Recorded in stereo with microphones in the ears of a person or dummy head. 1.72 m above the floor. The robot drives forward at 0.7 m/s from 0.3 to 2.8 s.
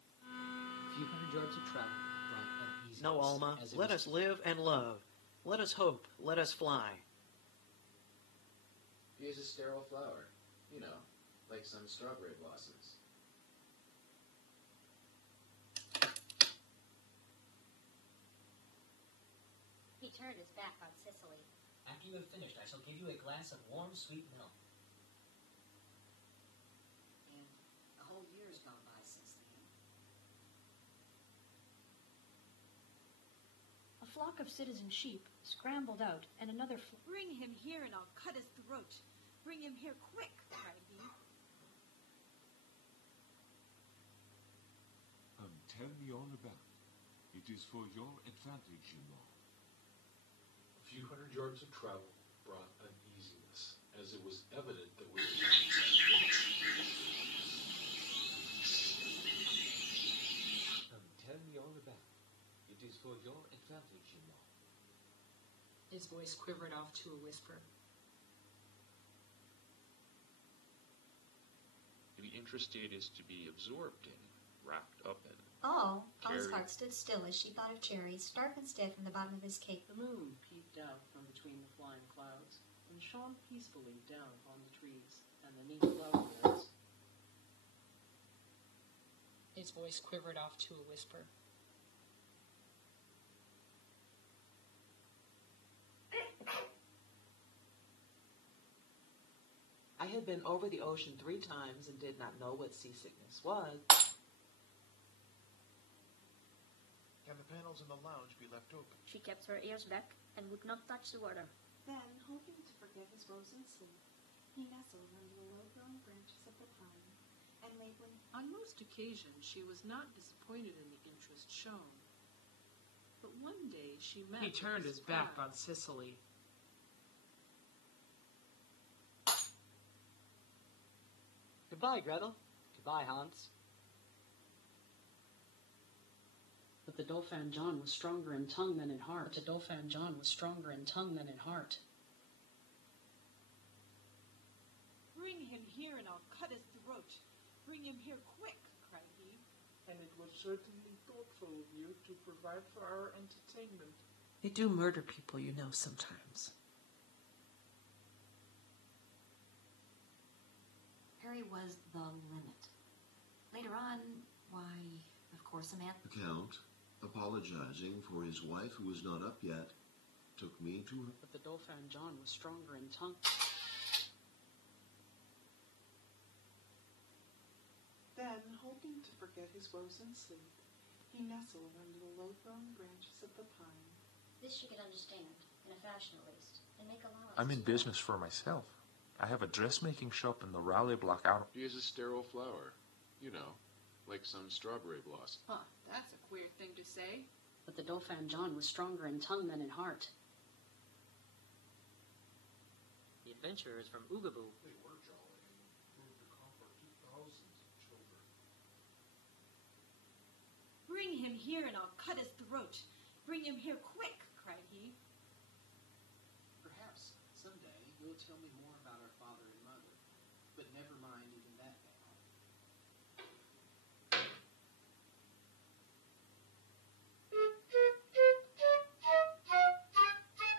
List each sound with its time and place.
0.8 s a man speaking: 55° left (ahead or behind), 1.0 m; by 4.0 s 40° left (ahead or behind), 1.3 m
3.0 s a man speaking: 40° left (ahead or behind), 0.6 m
9.2 s a man speaking: 30° left (ahead or behind), 3.5 m
15.8 s crushing: 50° right (ahead or behind), 0.9 m
20.0 s a woman speaking: 10° right (ahead or behind), 1.3 m
21.9 s a man speaking: 30° left (ahead or behind), 6.5 m
27.3 s a man speaking: 50° right (ahead or behind), 3 m
34.0 s a woman speaking: 45° left (ahead or behind), 1.1 m
37.1 s a woman speaking: 40° right (ahead or behind), 0.7 m
40.5 s a cough: 40° left (ahead or behind), 8 m
45.4 s a man speaking: 70° left (ahead or behind), 0.8 m
50.8 s a man speaking: 15° left (ahead or behind), 4 m
55.2 s a bird: 55° left (ahead or behind), 4.5 m
60.9 s a man speaking: 75° right (ahead or behind), 1.2 m
65.9 s a woman speaking: 65° right (ahead or behind), 2 m
72.2 s a man speaking: 65° right (ahead or behind), 0.7 m
75.6 s a woman speaking: 85° right, 1.3 m
79.9 s a woman speaking: 25° right (ahead or behind), 2.5 m
85.8 s knocking: 50° right (ahead or behind), 0.5 m
89.6 s a woman speaking: 45° right (ahead or behind), 0.7 m
96.1 s a sneeze: 25° left (ahead or behind), 3 m
100.0 s a woman speaking: 15° left (ahead or behind), 1.5 m
103.9 s breaking glass: 45° right (ahead or behind), 1.6 m
107.2 s a man speaking: 30° left (ahead or behind), 1.1 m
109.1 s a woman speaking: 50° right (ahead or behind), 0.6 m
111.9 s a woman speaking: 5° right (ahead or behind), 2.5 m
118.3 s a woman speaking: 85° right, 1.0 m
124.4 s a woman speaking: 60° left (ahead or behind), 1.2 m
129.3 s breaking glass: 35° left (ahead or behind), 4 m
131.7 s a man speaking: 25° left (ahead or behind), 0.6 m
136.9 s a woman speaking: 10° left (ahead or behind), 0.9 m
139.2 s a woman speaking: 55° right (ahead or behind), 1.1 m
145.2 s a woman speaking: 30° right (ahead or behind), 1.0 m
149.9 s a woman speaking: 20° right (ahead or behind), 1.9 m
154.4 s a woman speaking: 60° left (ahead or behind), 0.6 m
161.2 s a woman speaking: 75° right (ahead or behind), 1.6 m
166.0 s a man speaking: 70° left (ahead or behind), 1.1 m
171.2 s a woman speaking: 20° left (ahead or behind), 0.9 m
173.2 s a camera shutter: 10° right (ahead or behind), 1.6 m
178.2 s a woman speaking: 5° right (ahead or behind), 3.5 m
184.4 s a woman speaking: 45° left (ahead or behind), 7.5 m
187.4 s a man speaking: 70° left (ahead or behind), 0.6 m
191.5 s a man speaking: centre (ahead or behind), 0.8 m
195.5 s a woman speaking: 45° right (ahead or behind), 1.5 m
197.7 s a woman speaking: 5° right (ahead or behind), 1.3 m
203.2 s a man speaking: 75° right (ahead or behind), 0.6 m
204.6 s a man speaking: 45° left (ahead or behind), 6 m
210.9 s a woman speaking: 40° right (ahead or behind), 1.7 m
216.6 s a man speaking: 20° right (ahead or behind), 3.5 m
223.2 s a door slam: 60° right (ahead or behind), 1.7 m
227.3 s a flute: 60° right (ahead or behind), 1.1 m